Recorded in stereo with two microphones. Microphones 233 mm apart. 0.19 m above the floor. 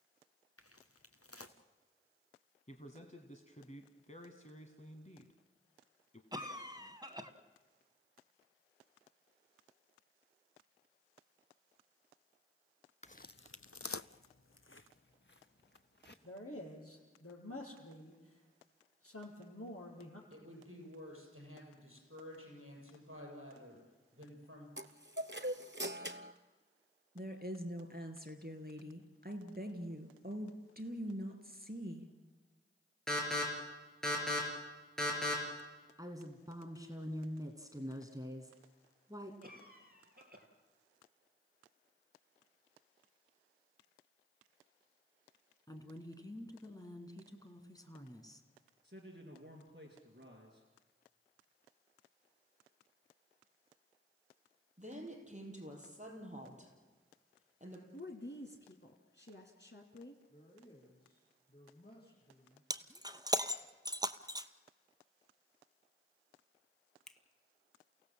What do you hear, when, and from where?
0.6 s footsteps: 80° left, 1.7 m
2.7 s a man speaking: 30° left (ahead or behind), 1.4 m
6.3 s a cough: 20° right (ahead or behind), 1.3 m
13.0 s footsteps: 30° left (ahead or behind), 0.6 m; by 16.1 s 50° left (ahead or behind), 1.9 m
16.2 s a man speaking: 75° left (ahead or behind), 5.5 m
20.3 s a woman speaking: 65° right (ahead or behind), 6.5 m
24.8 s a chime: 55° right (ahead or behind), 1.0 m
27.1 s a woman speaking: 45° right (ahead or behind), 3 m
33.1 s an alarm: centre (ahead or behind), 5 m
36.0 s a woman speaking: 15° right (ahead or behind), 1.8 m
39.4 s a cough: 40° right (ahead or behind), 4.5 m
45.7 s a woman speaking: 15° left (ahead or behind), 2 m
48.8 s a man speaking: 50° right (ahead or behind), 3.5 m
54.8 s a woman speaking: 30° right (ahead or behind), 5 m
57.9 s a woman speaking: 55° left (ahead or behind), 2.0 m
60.3 s a man speaking: 45° left (ahead or behind), 9.5 m
62.7 s breaking glass: 15° right (ahead or behind), 0.8 m
67.1 s a finger snap: centre (ahead or behind), 1.0 m